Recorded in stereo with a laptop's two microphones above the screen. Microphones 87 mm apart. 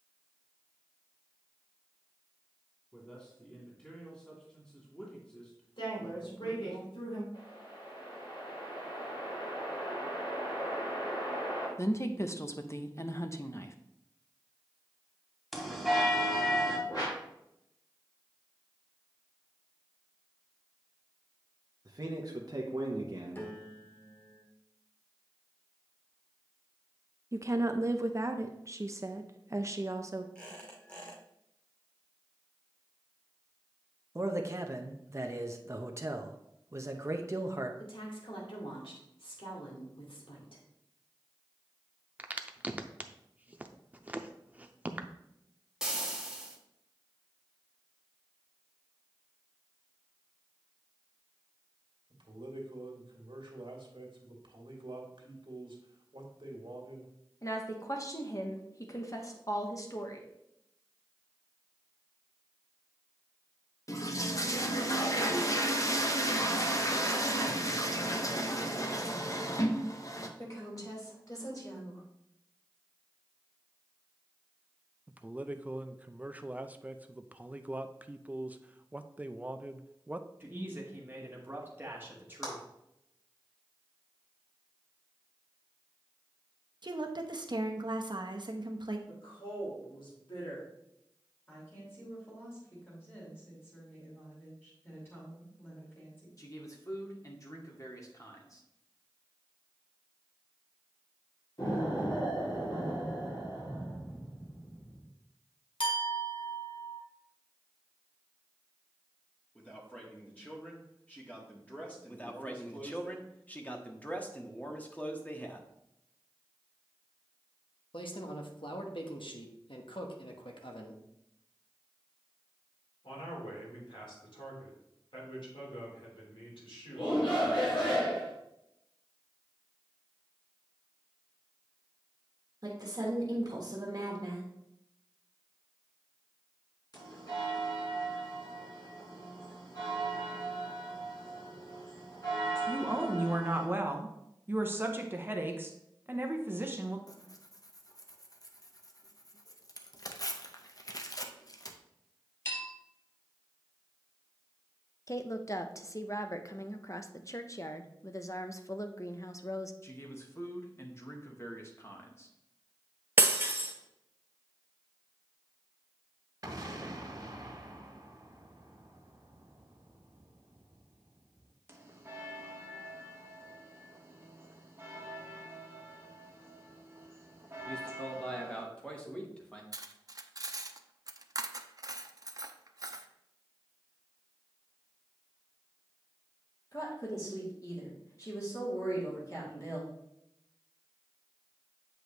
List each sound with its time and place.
2.9 s a man speaking: 10° left (ahead or behind), 2.5 m
5.8 s a woman speaking: 75° left (ahead or behind), 3 m
7.3 s a whoosh: 75° left (ahead or behind), 2 m
11.8 s a woman speaking: 30° left (ahead or behind), 0.7 m
15.5 s a bell: centre (ahead or behind), 2 m
16.9 s a whoosh: 55° left (ahead or behind), 2.5 m
21.9 s a man speaking: 45° right (ahead or behind), 0.8 m
23.4 s a piano: 25° left (ahead or behind), 1.0 m
27.3 s a woman speaking: 35° right (ahead or behind), 0.6 m
30.4 s a squeak: 15° left (ahead or behind), 2.5 m
34.1 s a man speaking: 35° right (ahead or behind), 0.7 m
37.8 s a woman speaking: 85° left, 2 m
42.2 s a crack: 20° right (ahead or behind), 0.6 m
45.8 s frying: 10° right (ahead or behind), 1.5 m
52.1 s a man speaking: 65° right (ahead or behind), 1.9 m
57.4 s a woman speaking: 40° left (ahead or behind), 0.9 m
63.9 s a toilet flushing: 35° left (ahead or behind), 0.8 m
70.4 s a woman speaking: 40° left (ahead or behind), 3 m
75.1 s a man speaking: 20° right (ahead or behind), 0.5 m
80.4 s a man speaking: 20° right (ahead or behind), 1.1 m
82.4 s a clap: 40° left (ahead or behind), 3.5 m
86.8 s a woman speaking: 60° right (ahead or behind), 0.8 m
89.1 s a woman speaking: 70° left (ahead or behind), 1.9 m
91.5 s a woman speaking: 30° left (ahead or behind), 2.5 m
96.4 s a man speaking: 40° left (ahead or behind), 1.9 m
101.6 s an explosion: 55° left (ahead or behind), 2.5 m
105.8 s a clink: 80° left, 1.6 m
109.5 s a man speaking: 15° left (ahead or behind), 1.7 m
112.1 s a man speaking: 15° left (ahead or behind), 1.4 m
117.9 s a man speaking: 70° left (ahead or behind), 1.0 m
123.0 s a man speaking: 75° left (ahead or behind), 3.5 m
126.9 s a shout: 75° left (ahead or behind), 4 m
132.6 s a woman speaking: 45° right (ahead or behind), 1.2 m
136.9 s a bell: 50° left (ahead or behind), 3.5 m
142.7 s a woman speaking: 25° right (ahead or behind), 0.8 m
147.1 s tearing paper: 45° left (ahead or behind), 0.6 m
152.4 s a bell: 35° left (ahead or behind), 4 m
155.1 s a woman speaking: 35° left (ahead or behind), 0.6 m
159.8 s a man speaking: 30° left (ahead or behind), 0.9 m
163.2 s breaking glass: 25° right (ahead or behind), 1.0 m
166.4 s an explosion: 45° right (ahead or behind), 1.8 m
171.7 s a bell: 25° right (ahead or behind), 0.8 m
177.7 s a man speaking: 15° left (ahead or behind), 1.1 m
179.7 s cutlery clinking: 45° right (ahead or behind), 0.6 m
186.7 s a woman speaking: 40° left (ahead or behind), 2.5 m